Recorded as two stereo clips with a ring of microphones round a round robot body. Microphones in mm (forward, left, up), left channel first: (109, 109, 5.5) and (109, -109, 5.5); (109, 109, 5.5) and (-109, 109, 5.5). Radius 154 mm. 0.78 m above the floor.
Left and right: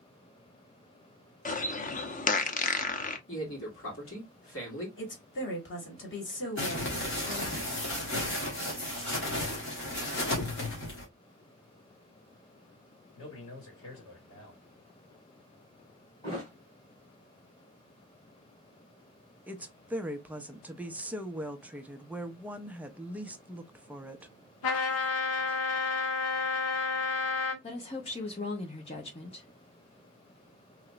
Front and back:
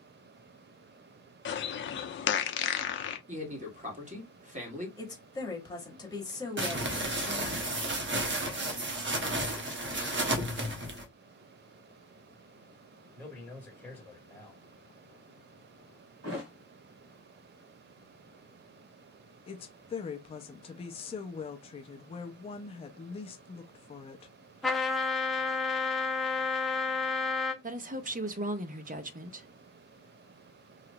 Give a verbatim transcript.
He had neither property, family... It's very pleasant to be so... Uh, Nobody knows or cares about it now. It's very pleasant to be so well treated where one had least looked for it. Let us hope she was wrong in her judgment.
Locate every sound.
1.4 s a bird: 35° left, 0.7 m
3.3 s a man speaking: 125° left, 2 m
5.0 s a woman speaking: 70° left, 1.9 m
6.6 s crumpling: 145° left, 1.0 m
13.2 s a man speaking: 85° left, 1.8 m
16.2 s a thud: 170° left, 1.7 m
19.5 s a woman speaking: 15° right, 0.5 m
24.6 s a trumpet: 90° left, 1.0 m
27.6 s a woman speaking: 145° left, 0.6 m